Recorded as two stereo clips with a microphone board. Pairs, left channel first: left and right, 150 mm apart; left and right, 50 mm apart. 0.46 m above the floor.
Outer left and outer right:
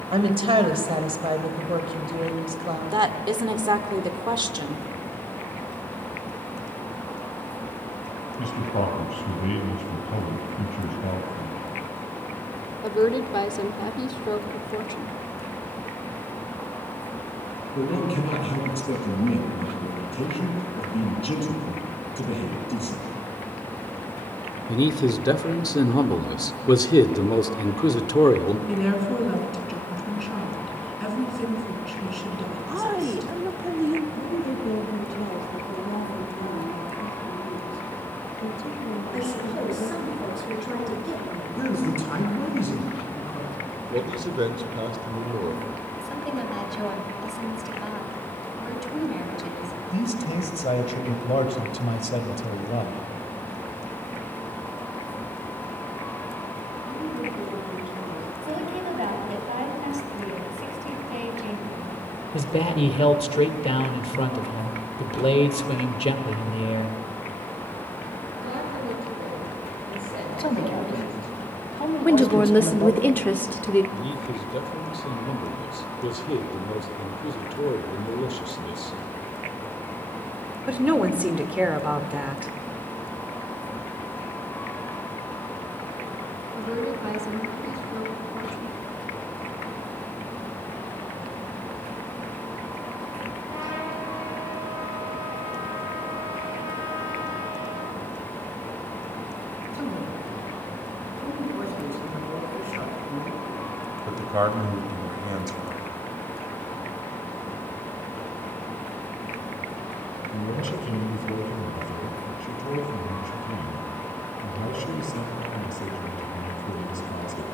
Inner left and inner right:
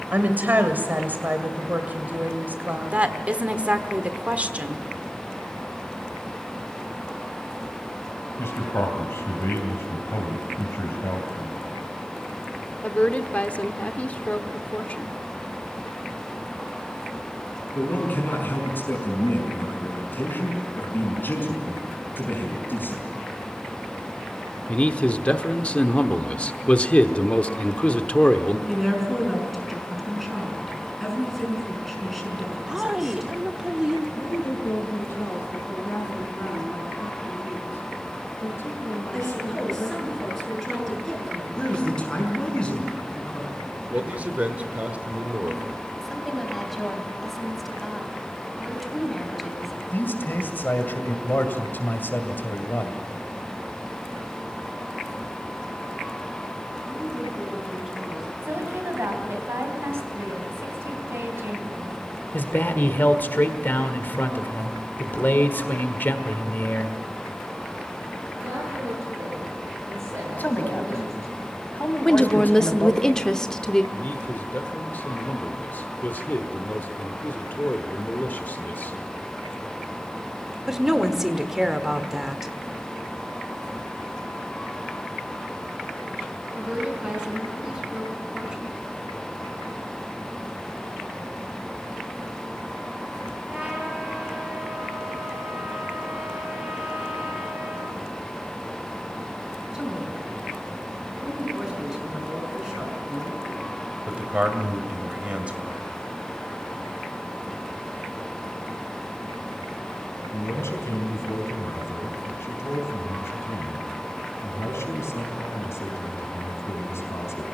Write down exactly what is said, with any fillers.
I'm entirely satisfied with the work you do in these clouds. That isn't exactly the question. Mister Prophet surveils the public future outcomes. Averted by some happy stroke of fortune. The world cannot help expect a man of being gentle to behave decently. Beneath his deference and humbleness was hid the most inquisitorial. He therefore liked to contrived everything for which we should die. Hi, I'm not telling you. I suppose some folks were trying to get them. Where was the time poison? What these events passed in the world? Something of that joy listens to God. Or true marriages. These tastes I attribute largely to my sedentary life. His bat he held straight down in front of him, the blade swinging gently in the air. Winterbourne listened with interest to the... Beneath his deference and humbleness was hid the most inquisitorial maliciousness. But no one seemed to care about that. Averted by some peaceful fortune. Put the garden in your hands. And when she came before the master, she told him what she came, and how she was sent on the sacred and the his closet.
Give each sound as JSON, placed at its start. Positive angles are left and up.
{"t": 0.1, "sound": "a woman speaking", "side_deg": -40, "distance_m": 2.0}
{"t": 2.8, "sound": "a woman speaking", "side_deg": -30, "distance_m": 1.3}
{"t": 8.4, "sound": "a man speaking", "side_deg": 65, "distance_m": 2.5}
{"t": 12.8, "sound": "a woman speaking", "side_deg": 30, "distance_m": 0.9}
{"t": 17.7, "sound": "a man speaking", "side_deg": 45, "distance_m": 6.0}
{"t": 24.7, "sound": "a man speaking", "side_deg": 25, "distance_m": 1.0}
{"t": 28.7, "sound": "a woman speaking", "side_deg": 0, "distance_m": 5.5}
{"t": 32.7, "sound": "a woman speaking", "side_deg": -15, "distance_m": 1.2}
{"t": 34.1, "sound": "a woman speaking", "side_deg": 60, "distance_m": 4.0}
{"t": 39.1, "sound": "a woman speaking", "side_deg": 5, "distance_m": 8.5}
{"t": 41.6, "sound": "a man speaking", "side_deg": 15, "distance_m": 6.0}
{"t": 43.9, "sound": "a man speaking", "side_deg": -35, "distance_m": 1.6}
{"t": 46.0, "sound": "a woman speaking", "side_deg": 0, "distance_m": 3.5}
{"t": 49.9, "sound": "a man speaking", "side_deg": 50, "distance_m": 2.5}
{"t": 56.8, "sound": "a woman speaking", "side_deg": -10, "distance_m": 5.5}
{"t": 58.4, "sound": "a woman speaking", "side_deg": -60, "distance_m": 4.0}
{"t": 62.3, "sound": "a man speaking", "side_deg": 45, "distance_m": 1.7}
{"t": 68.4, "sound": "a woman speaking", "side_deg": -80, "distance_m": 9.0}
{"t": 70.3, "sound": "a man speaking", "side_deg": 40, "distance_m": 3.0}
{"t": 72.0, "sound": "a woman speaking", "side_deg": 15, "distance_m": 0.8}
{"t": 73.9, "sound": "a man speaking", "side_deg": 40, "distance_m": 1.4}
{"t": 80.7, "sound": "a woman speaking", "side_deg": -10, "distance_m": 1.4}
{"t": 86.5, "sound": "a woman speaking", "side_deg": -20, "distance_m": 4.0}
{"t": 93.5, "sound": "a trumpet", "side_deg": -25, "distance_m": 7.5}
{"t": 99.6, "sound": "a man speaking", "side_deg": -15, "distance_m": 5.5}
{"t": 104.1, "sound": "a man speaking", "side_deg": -30, "distance_m": 2.0}
{"t": 110.3, "sound": "a man speaking", "side_deg": 70, "distance_m": 4.5}